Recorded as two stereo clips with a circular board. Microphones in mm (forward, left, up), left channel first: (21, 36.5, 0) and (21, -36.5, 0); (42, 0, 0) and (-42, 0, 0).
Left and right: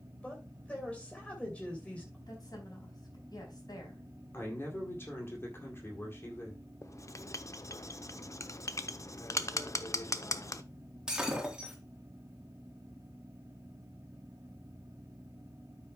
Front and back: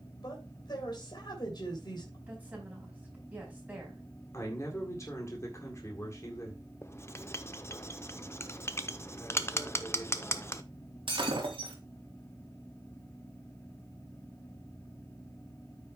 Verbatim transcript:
But they're savages, these... That's Seminosk. Yes, there. I never returned to the country where she lived.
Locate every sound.
0.2 s a woman speaking: 15° left, 3 m
2.3 s a woman speaking: 110° left, 4.5 m
4.3 s a man speaking: 40° left, 1.9 m
6.8 s writing: 55° left, 0.6 m
11.1 s breaking glass: 175° right, 2 m